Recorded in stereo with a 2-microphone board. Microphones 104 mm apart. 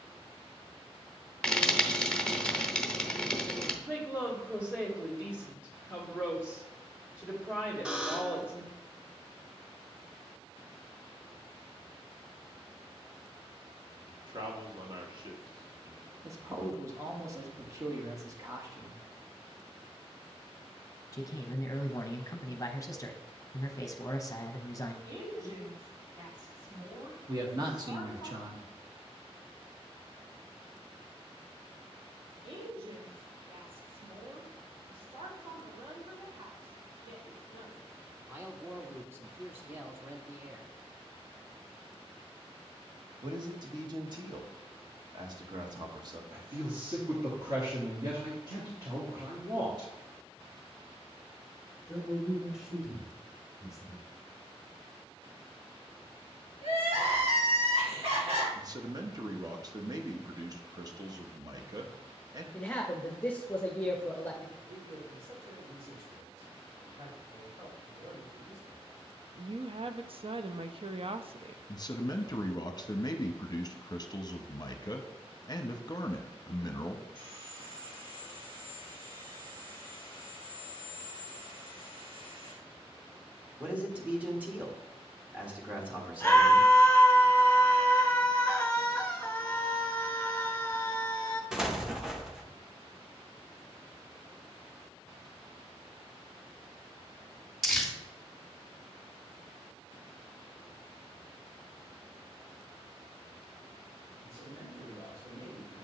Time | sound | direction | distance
1.4 | frying | 10° left (ahead or behind) | 0.9 m
3.9 | a woman speaking | 20° right (ahead or behind) | 1.9 m
7.8 | a buzzer | 10° right (ahead or behind) | 0.9 m
14.1 | a man speaking | 50° right (ahead or behind) | 1.3 m
16.2 | a man speaking | 30° right (ahead or behind) | 1.4 m
21.1 | a man speaking | 30° left (ahead or behind) | 0.8 m
25.0 | a woman speaking | 40° right (ahead or behind) | 3 m
27.3 | a man speaking | 40° right (ahead or behind) | 1.4 m
32.4 | a woman speaking | 55° right (ahead or behind) | 3 m
38.2 | a man speaking | 20° right (ahead or behind) | 1.1 m
43.2 | a man speaking | 45° right (ahead or behind) | 1.2 m
46.3 | a man speaking | 45° right (ahead or behind) | 1.6 m
51.9 | a man speaking | 5° right (ahead or behind) | 2 m
56.6 | crying | 75° right (ahead or behind) | 2.5 m
58.5 | a man speaking | 40° right (ahead or behind) | 0.9 m
62.5 | a man speaking | 15° left (ahead or behind) | 0.8 m
64.6 | a man speaking | 75° right (ahead or behind) | 3.5 m
69.3 | a woman speaking | 60° right (ahead or behind) | 0.5 m
71.7 | a man speaking | 40° left (ahead or behind) | 0.7 m
77.2 | sawing | 55° right (ahead or behind) | 4 m
83.6 | a man speaking | 15° right (ahead or behind) | 1.6 m
86.2 | a scream | 20° left (ahead or behind) | 1.5 m
91.5 | an explosion | 5° right (ahead or behind) | 0.9 m
97.6 | crumpling | centre (ahead or behind) | 2.5 m
104.2 | a man speaking | 65° right (ahead or behind) | 4 m